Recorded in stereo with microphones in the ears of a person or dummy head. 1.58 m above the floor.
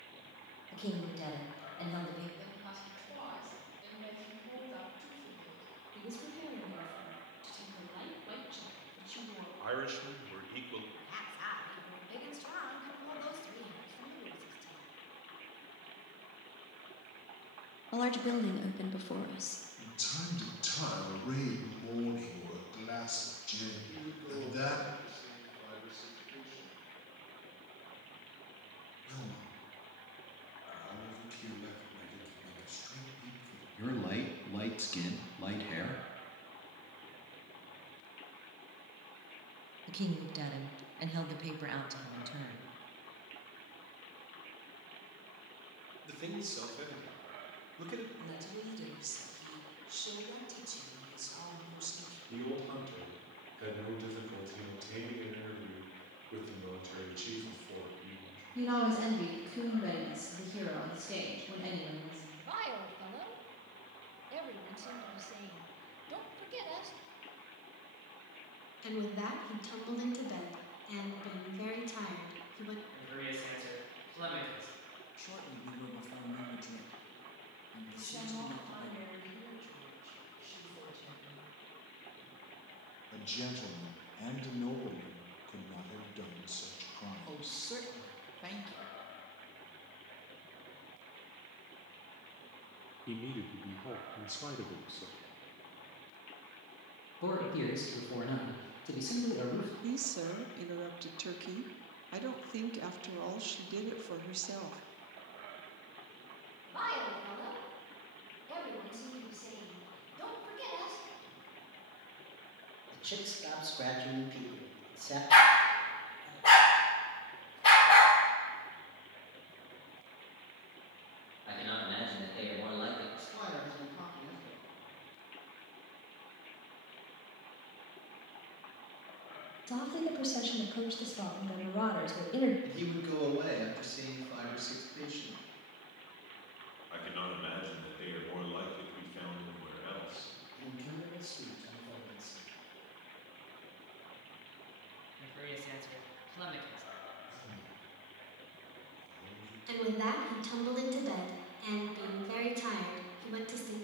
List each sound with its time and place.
0.7 s a woman speaking: 40° left (ahead or behind), 1.4 m
2.4 s a woman speaking: 40° right (ahead or behind), 4 m
6.0 s a woman speaking: 35° right (ahead or behind), 1.5 m
9.6 s a man speaking: 70° right (ahead or behind), 0.9 m
10.9 s a woman speaking: 70° left (ahead or behind), 1.1 m
17.9 s a woman speaking: 35° left (ahead or behind), 0.6 m
19.8 s a man speaking: 55° left (ahead or behind), 1.6 m
23.8 s a man speaking: 30° right (ahead or behind), 3.5 m
29.0 s a man speaking: 50° left (ahead or behind), 1.7 m
33.7 s a man speaking: 10° left (ahead or behind), 0.9 m
39.9 s a woman speaking: 50° right (ahead or behind), 0.8 m
46.0 s a man speaking: 35° right (ahead or behind), 1.1 m
48.2 s a woman speaking: 70° right (ahead or behind), 1.6 m
52.3 s a man speaking: 50° right (ahead or behind), 2.5 m
58.5 s a woman speaking: 5° right (ahead or behind), 2 m
62.4 s a woman speaking: 35° right (ahead or behind), 0.7 m
68.8 s a woman speaking: 80° left, 1.1 m
72.9 s a man speaking: 50° right (ahead or behind), 3 m
75.2 s a man speaking: 60° left (ahead or behind), 0.7 m
77.9 s a woman speaking: 15° right (ahead or behind), 2.5 m
83.1 s a man speaking: 35° left (ahead or behind), 0.8 m
87.3 s a woman speaking: centre (ahead or behind), 1.1 m
93.1 s a man speaking: 15° left (ahead or behind), 0.5 m
97.2 s a man speaking: 65° left (ahead or behind), 0.9 m
99.8 s a woman speaking: 90° right, 0.5 m
106.7 s a woman speaking: centre (ahead or behind), 3 m
112.9 s a man speaking: 45° right (ahead or behind), 1.6 m
115.3 s a dog barking: 35° left (ahead or behind), 1.9 m
121.5 s a man speaking: 30° left (ahead or behind), 2.5 m
123.2 s a man speaking: 40° left (ahead or behind), 3 m
129.7 s a woman speaking: 20° left (ahead or behind), 1.2 m
132.6 s a man speaking: 45° right (ahead or behind), 1.9 m
136.9 s a man speaking: 45° left (ahead or behind), 1.9 m
140.6 s a man speaking: 30° left (ahead or behind), 1.7 m
145.2 s a man speaking: 85° right, 1.4 m
147.3 s a man speaking: 55° right (ahead or behind), 3 m
149.7 s a woman speaking: 70° right (ahead or behind), 1.8 m